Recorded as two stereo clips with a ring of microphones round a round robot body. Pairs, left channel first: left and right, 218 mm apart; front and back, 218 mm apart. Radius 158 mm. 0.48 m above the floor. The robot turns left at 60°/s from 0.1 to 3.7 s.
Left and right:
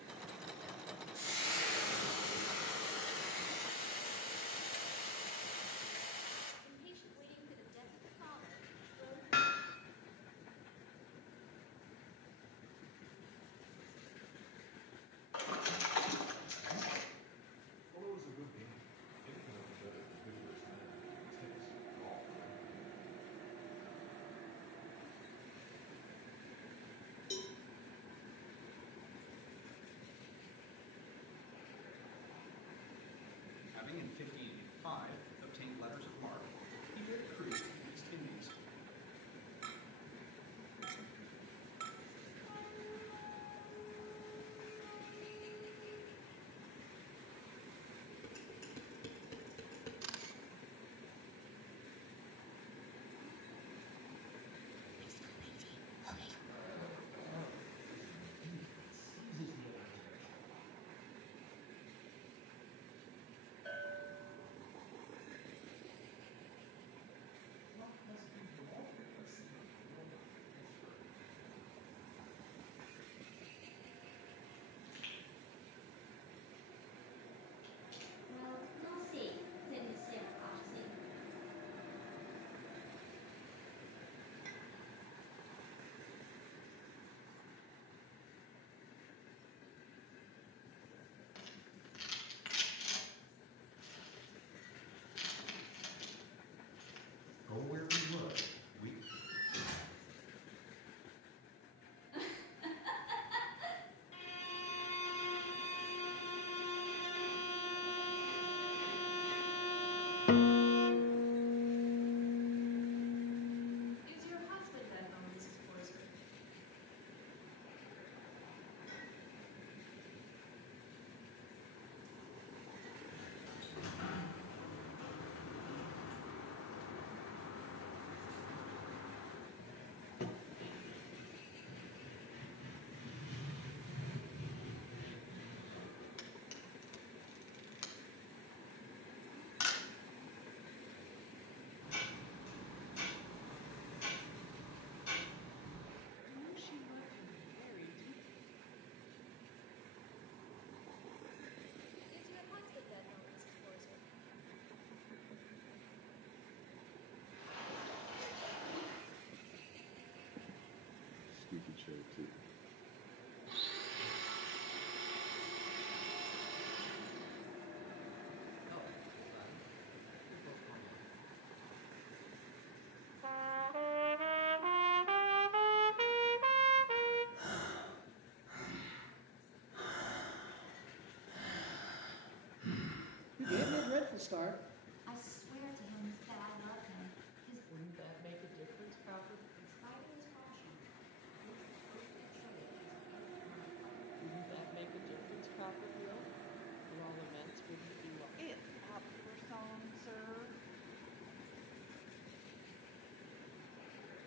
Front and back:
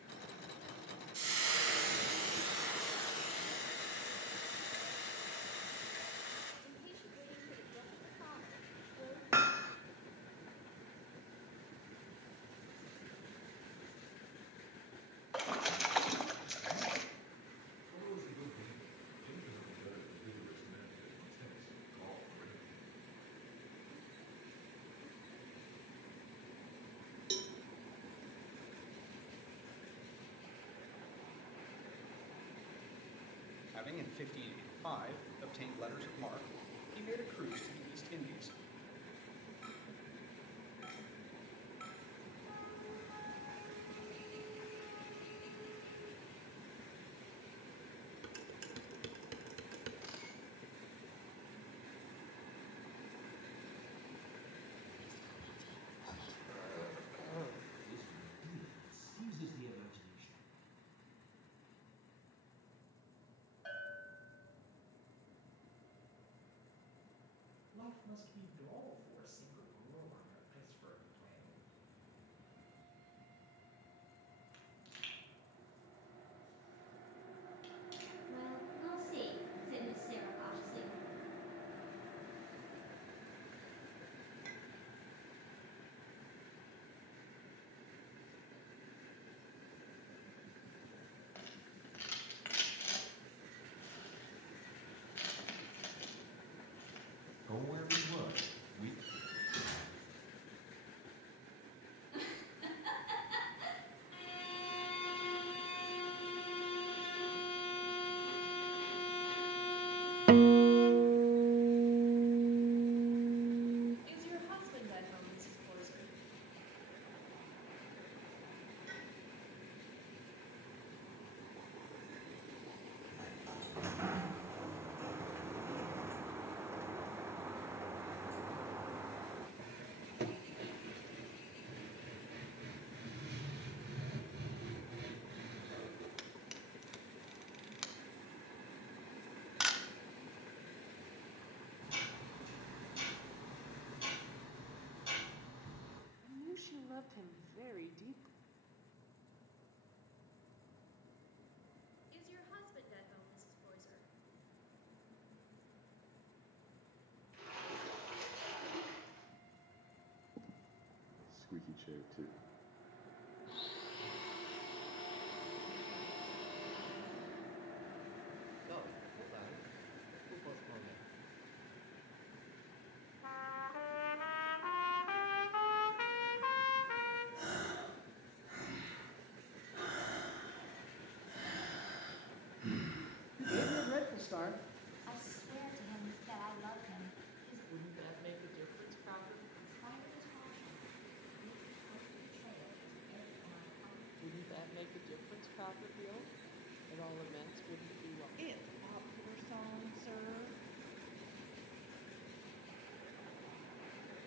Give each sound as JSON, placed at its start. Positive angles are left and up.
{"t": 1.1, "sound": "frying", "azimuth_deg": -170, "distance_m": 3.0}
{"t": 6.6, "sound": "a woman speaking", "azimuth_deg": 80, "distance_m": 2.0}
{"t": 9.3, "sound": "hammering", "azimuth_deg": 105, "distance_m": 1.0}
{"t": 15.3, "sound": "a splash", "azimuth_deg": 90, "distance_m": 2.0}
{"t": 17.9, "sound": "a man speaking", "azimuth_deg": 145, "distance_m": 8.5}
{"t": 27.3, "sound": "a cowbell", "azimuth_deg": 150, "distance_m": 1.0}
{"t": 33.7, "sound": "a man speaking", "azimuth_deg": 90, "distance_m": 2.5}
{"t": 37.5, "sound": "a clink", "azimuth_deg": -85, "distance_m": 1.5}
{"t": 42.4, "sound": "a flute", "azimuth_deg": 155, "distance_m": 9.0}
{"t": 48.2, "sound": "dishes clattering", "azimuth_deg": 170, "distance_m": 1.3}
{"t": 50.0, "sound": "a camera shutter", "azimuth_deg": -95, "distance_m": 1.4}
{"t": 55.0, "sound": "whispering", "azimuth_deg": -5, "distance_m": 0.8}
{"t": 56.5, "sound": "a cough", "azimuth_deg": 85, "distance_m": 2.0}
{"t": 57.9, "sound": "a man speaking", "azimuth_deg": 115, "distance_m": 9.0}
{"t": 63.6, "sound": "a bell", "azimuth_deg": 95, "distance_m": 5.5}
{"t": 67.7, "sound": "a man speaking", "azimuth_deg": 145, "distance_m": 5.5}
{"t": 74.5, "sound": "a pop", "azimuth_deg": 145, "distance_m": 5.0}
{"t": 78.3, "sound": "a woman speaking", "azimuth_deg": 140, "distance_m": 7.0}
{"t": 84.4, "sound": "a clink", "azimuth_deg": -140, "distance_m": 0.9}
{"t": 91.3, "sound": "a rattle", "azimuth_deg": 80, "distance_m": 3.0}
{"t": 97.5, "sound": "a man speaking", "azimuth_deg": 120, "distance_m": 3.0}
{"t": 99.0, "sound": "a door slam", "azimuth_deg": 150, "distance_m": 5.0}
{"t": 102.1, "sound": "a giggle", "azimuth_deg": 130, "distance_m": 9.0}
{"t": 104.1, "sound": "a violin", "azimuth_deg": 50, "distance_m": 1.4}
{"t": 110.3, "sound": "a guitar", "azimuth_deg": 135, "distance_m": 0.5}
{"t": 114.1, "sound": "a woman speaking", "azimuth_deg": 115, "distance_m": 3.5}
{"t": 118.9, "sound": "a clink", "azimuth_deg": 145, "distance_m": 5.0}
{"t": 123.1, "sound": "a sliding door", "azimuth_deg": 100, "distance_m": 0.6}
{"t": 129.6, "sound": "cutlery clinking", "azimuth_deg": 140, "distance_m": 1.5}
{"t": 136.2, "sound": "a camera shutter", "azimuth_deg": 90, "distance_m": 1.7}
{"t": 141.8, "sound": "ticking", "azimuth_deg": 115, "distance_m": 8.0}
{"t": 146.2, "sound": "a woman speaking", "azimuth_deg": 105, "distance_m": 1.3}
{"t": 152.1, "sound": "a woman speaking", "azimuth_deg": 20, "distance_m": 1.8}
{"t": 157.3, "sound": "a splash", "azimuth_deg": 130, "distance_m": 6.0}
{"t": 160.4, "sound": "a squeak", "azimuth_deg": -120, "distance_m": 0.6}
{"t": 163.5, "sound": "a blender", "azimuth_deg": -70, "distance_m": 1.0}
{"t": 168.7, "sound": "a man speaking", "azimuth_deg": 125, "distance_m": 2.0}
{"t": 173.2, "sound": "a trumpet", "azimuth_deg": -25, "distance_m": 0.8}
{"t": 177.3, "sound": "a gasp", "azimuth_deg": 135, "distance_m": 6.5}
{"t": 183.4, "sound": "a man speaking", "azimuth_deg": -80, "distance_m": 1.5}
{"t": 185.1, "sound": "a woman speaking", "azimuth_deg": 85, "distance_m": 5.0}
{"t": 187.7, "sound": "a woman speaking", "azimuth_deg": 175, "distance_m": 1.6}
{"t": 189.6, "sound": "a woman speaking", "azimuth_deg": 115, "distance_m": 5.0}
{"t": 194.2, "sound": "a woman speaking", "azimuth_deg": 50, "distance_m": 1.1}
{"t": 198.4, "sound": "a woman speaking", "azimuth_deg": 175, "distance_m": 1.0}